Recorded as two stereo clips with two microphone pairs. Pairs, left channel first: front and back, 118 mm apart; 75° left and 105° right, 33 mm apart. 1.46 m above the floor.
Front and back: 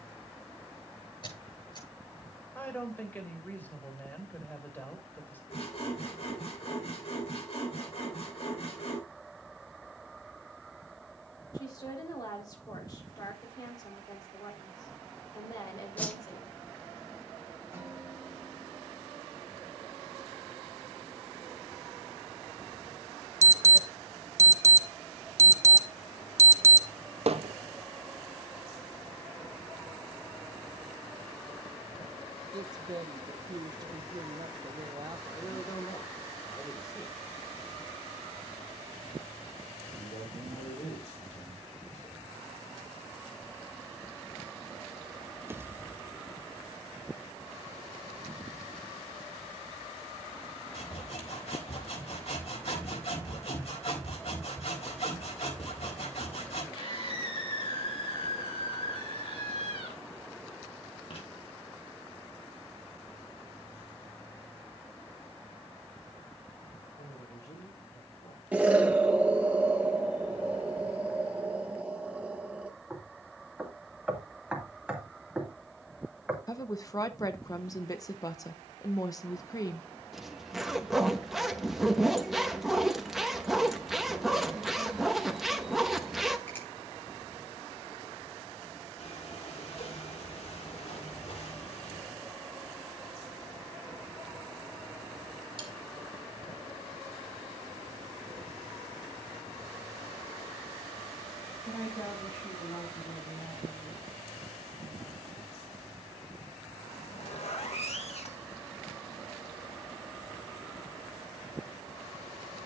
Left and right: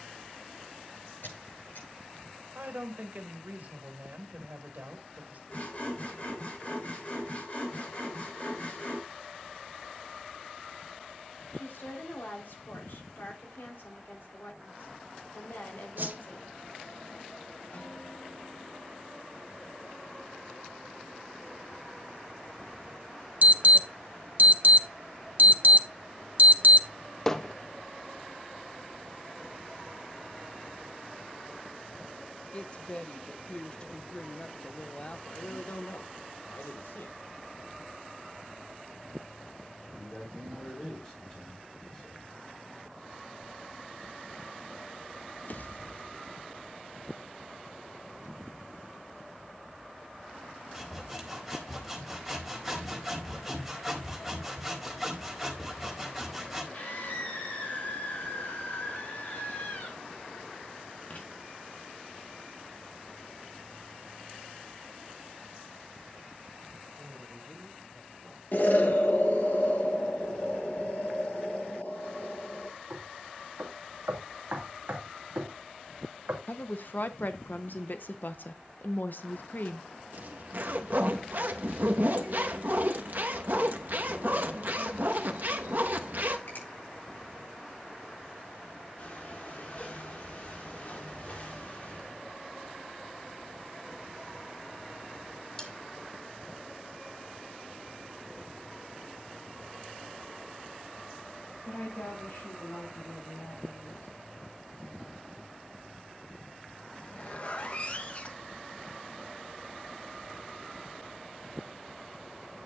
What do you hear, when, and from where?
1.2 s a squeak: 50° left, 9.5 m
2.5 s a woman speaking: 70° right, 2.5 m
5.5 s sawing: 30° left, 3.5 m
11.5 s a woman speaking: 55° left, 4 m
16.0 s a whoosh: 75° right, 1.0 m
17.7 s a guitar: 115° left, 2.5 m
23.4 s an alarm: 115° right, 0.8 m
27.3 s hammering: 150° left, 0.6 m
32.5 s a woman speaking: 130° left, 0.7 m
35.3 s a man speaking: 65° left, 1.5 m
39.8 s a man speaking: 15° left, 4.5 m
45.5 s a pop: 110° left, 0.5 m
50.7 s sawing: 20° right, 4 m
56.7 s a scream: 40° left, 4.5 m
61.1 s writing: 30° left, 3.5 m
67.0 s a man speaking: 20° right, 2.5 m
68.5 s an explosion: 105° left, 1.6 m
72.9 s knocking: 100° right, 2.0 m
76.5 s a woman speaking: 55° left, 0.7 m
80.1 s a zipper: 90° right, 1.2 m
86.5 s a finger snap: 70° left, 7.5 m
89.0 s breathing: 25° left, 3.5 m
95.6 s cutlery clinking: 140° left, 2.5 m
101.7 s a woman speaking: 65° left, 5 m
106.9 s a zipper: 25° left, 1.3 m